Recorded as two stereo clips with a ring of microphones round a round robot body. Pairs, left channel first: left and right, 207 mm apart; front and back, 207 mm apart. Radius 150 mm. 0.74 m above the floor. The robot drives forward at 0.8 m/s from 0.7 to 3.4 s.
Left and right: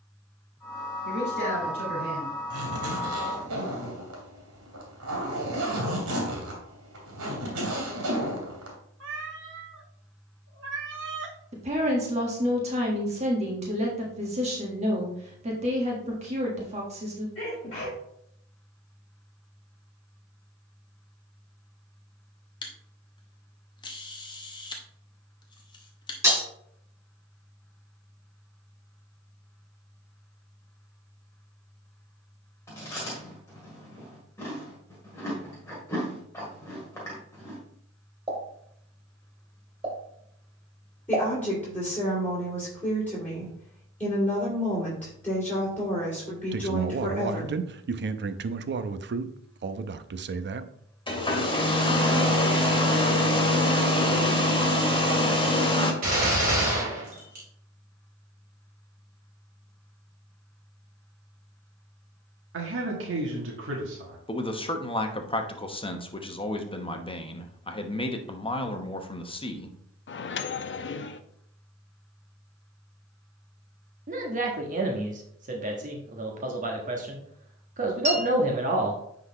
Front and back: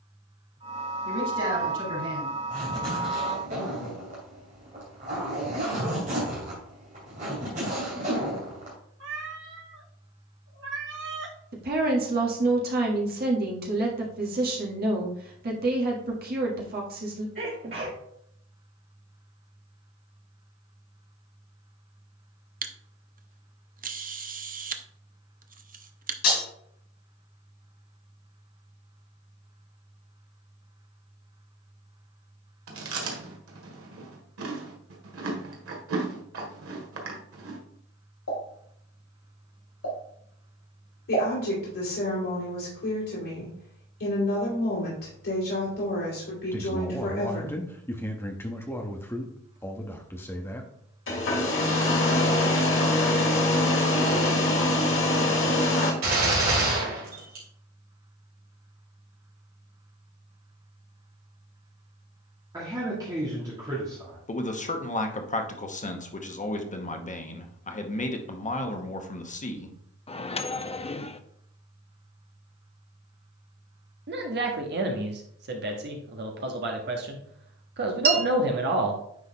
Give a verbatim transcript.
He reached out and took her hand. The parents lost no time in sending to let the physician know that they had procured the fox's The object of the ceremony was clear to me. In another moment, Deja Thoris would be Take joined some more water, forever. Washington. You can't drink too much water with fruit. All the doctors say that. I had occasion to criticize. But with a certain lack of practical sense which has always been my bane, I had made it a mile or more from the sea. Not exactly enemies, said Betsy, a little puzzled by the question, because we don't know him at all.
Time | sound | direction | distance
1.1 | a man speaking | 140° right | 3 m
2.5 | a zipper | 95° right | 2 m
9.0 | a cat meowing | 135° right | 0.5 m
11.5 | a woman speaking | 145° right | 1.5 m
17.4 | a sneeze | 150° left | 2 m
22.6 | a camera shutter | 150° left | 0.8 m
26.2 | breaking glass | 15° right | 3.5 m
32.7 | chewing | 170° left | 1.5 m
38.3 | a pop | 25° right | 2.5 m
41.1 | a woman speaking | 10° left | 3 m
46.5 | a man speaking | 80° right | 0.6 m
51.1 | a hair dryer | 25° left | 1.6 m
56.0 | a gunshot | 145° right | 2.5 m
62.5 | a man speaking | 105° right | 1.4 m
64.3 | a man speaking | 35° left | 1.1 m
70.1 | a microwave | 65° left | 0.6 m
74.1 | a man speaking | 145° right | 1.1 m
78.0 | a bell | 155° right | 0.6 m